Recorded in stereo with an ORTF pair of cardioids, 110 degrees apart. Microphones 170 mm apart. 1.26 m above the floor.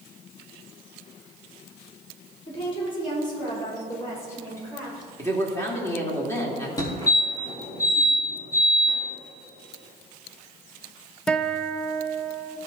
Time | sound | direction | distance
2.5 | a woman speaking | 35° left | 3.5 m
5.2 | a man speaking | 15° left | 2.5 m
6.8 | a fire alarm | 25° left | 3.5 m
11.3 | a guitar | 5° left | 0.9 m